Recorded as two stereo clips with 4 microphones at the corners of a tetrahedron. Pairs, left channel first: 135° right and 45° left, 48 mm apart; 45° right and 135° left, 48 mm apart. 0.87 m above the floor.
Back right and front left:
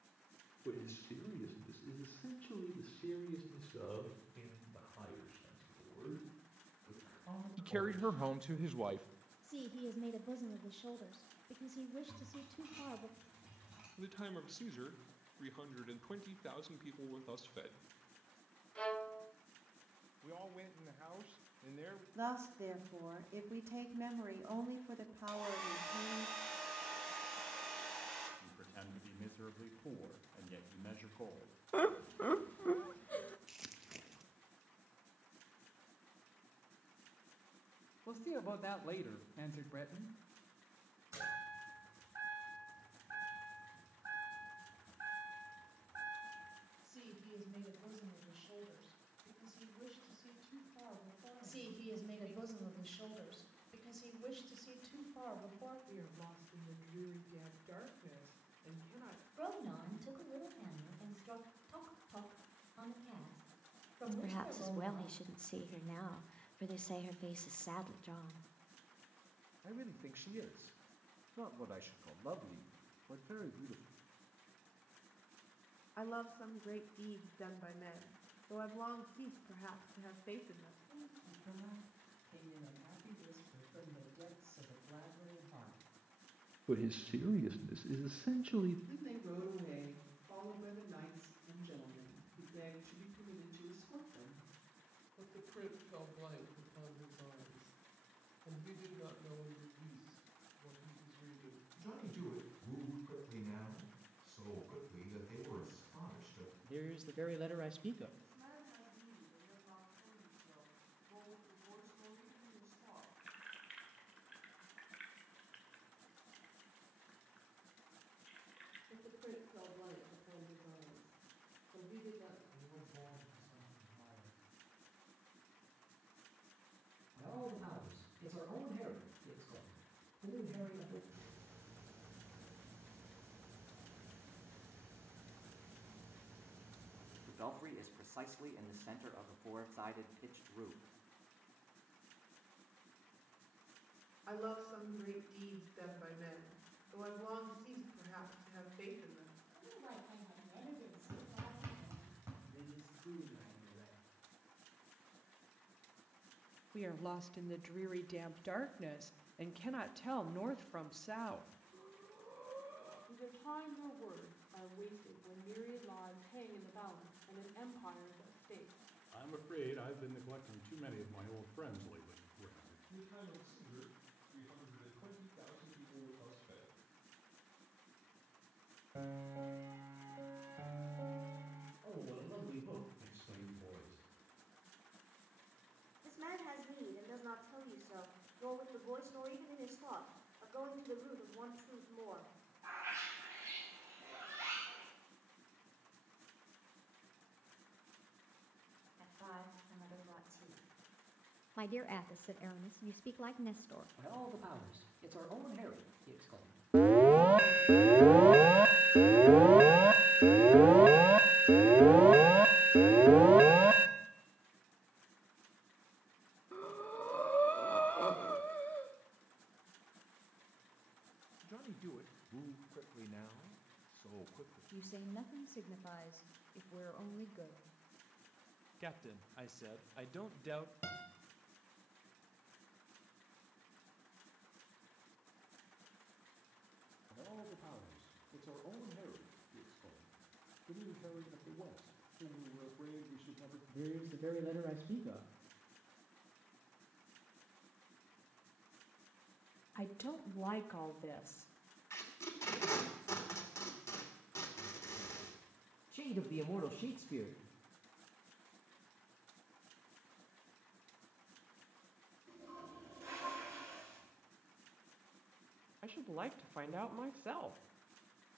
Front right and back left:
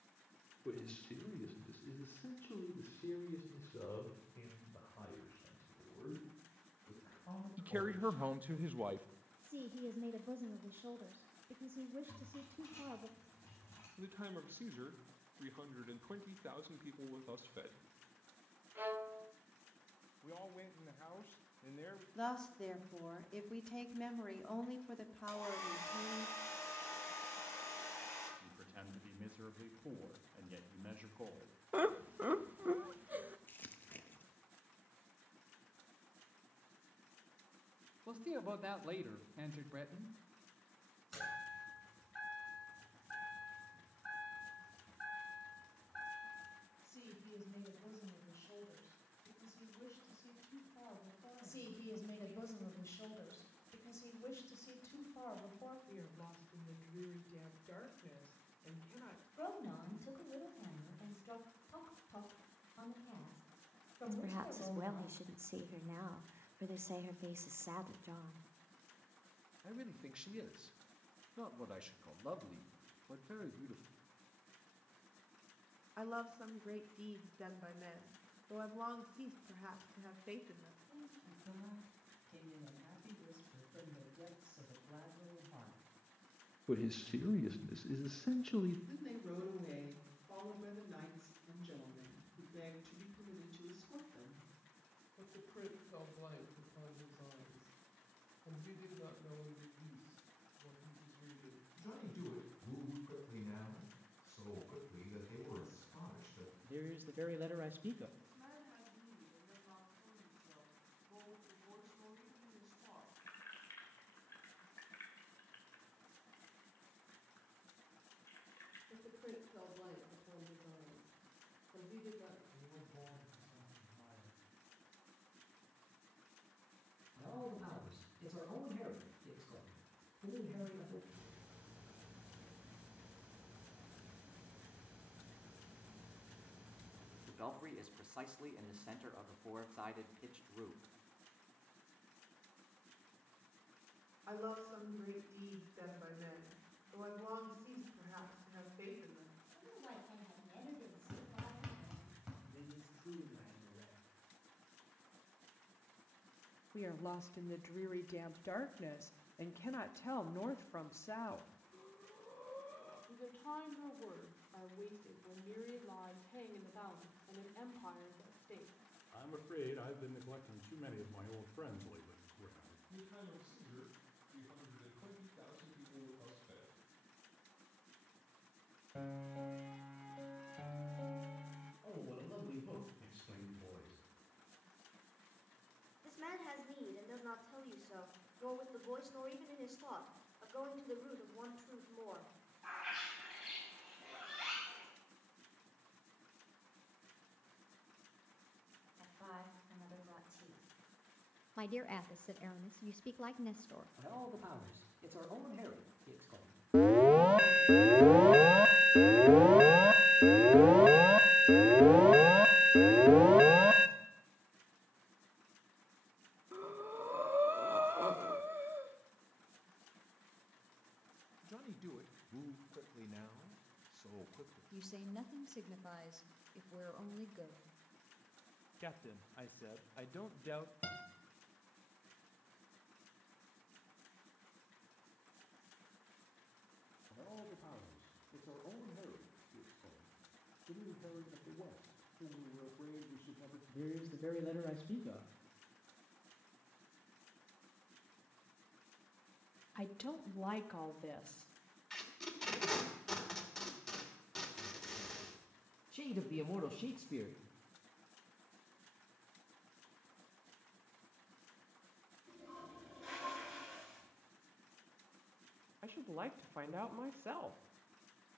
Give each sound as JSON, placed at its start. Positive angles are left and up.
{"t": 0.7, "sound": "a man speaking", "azimuth_deg": -120, "distance_m": 1.9}
{"t": 7.6, "sound": "a man speaking", "azimuth_deg": 105, "distance_m": 0.6}
{"t": 9.4, "sound": "a woman speaking", "azimuth_deg": 130, "distance_m": 1.0}
{"t": 12.1, "sound": "a rattle", "azimuth_deg": -20, "distance_m": 6.0}
{"t": 14.0, "sound": "a man speaking", "azimuth_deg": 140, "distance_m": 1.1}
{"t": 18.8, "sound": "a violin", "azimuth_deg": 160, "distance_m": 0.5}
{"t": 20.2, "sound": "a man speaking", "azimuth_deg": -10, "distance_m": 1.1}
{"t": 22.1, "sound": "a woman speaking", "azimuth_deg": 30, "distance_m": 1.5}
{"t": 25.3, "sound": "a hair dryer", "azimuth_deg": -55, "distance_m": 4.0}
{"t": 28.4, "sound": "a man speaking", "azimuth_deg": -175, "distance_m": 1.4}
{"t": 31.7, "sound": "laughter", "azimuth_deg": 175, "distance_m": 0.5}
{"t": 33.5, "sound": "crumpling", "azimuth_deg": -30, "distance_m": 0.9}
{"t": 38.1, "sound": "a man speaking", "azimuth_deg": -165, "distance_m": 1.2}
{"t": 41.1, "sound": "a chime", "azimuth_deg": 40, "distance_m": 9.0}
{"t": 46.8, "sound": "a woman speaking", "azimuth_deg": -35, "distance_m": 4.0}
{"t": 51.4, "sound": "a woman speaking", "azimuth_deg": -50, "distance_m": 3.5}
{"t": 55.9, "sound": "a woman speaking", "azimuth_deg": 15, "distance_m": 2.5}
{"t": 59.4, "sound": "a woman speaking", "azimuth_deg": -35, "distance_m": 3.5}
{"t": 64.0, "sound": "a woman speaking", "azimuth_deg": 160, "distance_m": 0.9}
{"t": 69.6, "sound": "a man speaking", "azimuth_deg": 65, "distance_m": 1.2}
{"t": 76.0, "sound": "a woman speaking", "azimuth_deg": -165, "distance_m": 1.1}
{"t": 80.9, "sound": "a woman speaking", "azimuth_deg": 70, "distance_m": 4.5}
{"t": 86.7, "sound": "a man speaking", "azimuth_deg": 25, "distance_m": 0.8}
{"t": 88.9, "sound": "a woman speaking", "azimuth_deg": 40, "distance_m": 9.5}
{"t": 95.2, "sound": "a woman speaking", "azimuth_deg": -30, "distance_m": 4.5}
{"t": 101.8, "sound": "a man speaking", "azimuth_deg": -45, "distance_m": 6.0}
{"t": 106.6, "sound": "a man speaking", "azimuth_deg": 110, "distance_m": 1.3}
{"t": 108.2, "sound": "a woman speaking", "azimuth_deg": 50, "distance_m": 7.0}
{"t": 113.2, "sound": "keys jangling", "azimuth_deg": -35, "distance_m": 2.5}
{"t": 118.9, "sound": "a woman speaking", "azimuth_deg": 40, "distance_m": 3.5}
{"t": 122.5, "sound": "a man speaking", "azimuth_deg": -10, "distance_m": 7.5}
{"t": 127.2, "sound": "a man speaking", "azimuth_deg": 45, "distance_m": 7.0}
{"t": 131.1, "sound": "a hiss", "azimuth_deg": 65, "distance_m": 3.5}
{"t": 137.3, "sound": "a man speaking", "azimuth_deg": 70, "distance_m": 1.7}
{"t": 144.3, "sound": "a woman speaking", "azimuth_deg": 115, "distance_m": 5.0}
{"t": 149.5, "sound": "a woman speaking", "azimuth_deg": 25, "distance_m": 5.5}
{"t": 151.1, "sound": "hammering", "azimuth_deg": 55, "distance_m": 4.5}
{"t": 152.5, "sound": "a man speaking", "azimuth_deg": -20, "distance_m": 9.5}
{"t": 156.7, "sound": "a woman speaking", "azimuth_deg": -50, "distance_m": 1.0}
{"t": 161.7, "sound": "breathing", "azimuth_deg": 5, "distance_m": 5.0}
{"t": 163.1, "sound": "a woman speaking", "azimuth_deg": -90, "distance_m": 2.5}
{"t": 169.1, "sound": "a man speaking", "azimuth_deg": -75, "distance_m": 1.9}
{"t": 172.9, "sound": "a man speaking", "azimuth_deg": 65, "distance_m": 4.0}
{"t": 178.9, "sound": "a piano", "azimuth_deg": 60, "distance_m": 1.2}
{"t": 181.8, "sound": "a man speaking", "azimuth_deg": 30, "distance_m": 3.5}
{"t": 186.0, "sound": "a woman speaking", "azimuth_deg": 40, "distance_m": 2.5}
{"t": 192.6, "sound": "a bird", "azimuth_deg": 45, "distance_m": 6.5}
{"t": 199.0, "sound": "a woman speaking", "azimuth_deg": 65, "distance_m": 4.5}
{"t": 201.6, "sound": "a woman speaking", "azimuth_deg": -100, "distance_m": 0.8}
{"t": 204.0, "sound": "a man speaking", "azimuth_deg": 100, "distance_m": 2.0}
{"t": 206.7, "sound": "an alarm", "azimuth_deg": 80, "distance_m": 0.7}
{"t": 216.5, "sound": "breathing", "azimuth_deg": 170, "distance_m": 1.1}
{"t": 221.4, "sound": "a man speaking", "azimuth_deg": -145, "distance_m": 1.0}
{"t": 224.7, "sound": "a woman speaking", "azimuth_deg": -150, "distance_m": 1.2}
{"t": 228.8, "sound": "a man speaking", "azimuth_deg": -35, "distance_m": 0.7}
{"t": 230.8, "sound": "a guitar", "azimuth_deg": -100, "distance_m": 1.6}
{"t": 237.1, "sound": "a man speaking", "azimuth_deg": -40, "distance_m": 1.5}
{"t": 243.7, "sound": "a man speaking", "azimuth_deg": 20, "distance_m": 1.1}
{"t": 249.8, "sound": "a woman speaking", "azimuth_deg": -110, "distance_m": 1.1}
{"t": 251.9, "sound": "tape being pulled", "azimuth_deg": -125, "distance_m": 2.5}
{"t": 255.9, "sound": "a man speaking", "azimuth_deg": -105, "distance_m": 1.2}
{"t": 262.3, "sound": "a toilet flushing", "azimuth_deg": 45, "distance_m": 5.5}
{"t": 265.8, "sound": "a woman speaking", "azimuth_deg": 100, "distance_m": 0.9}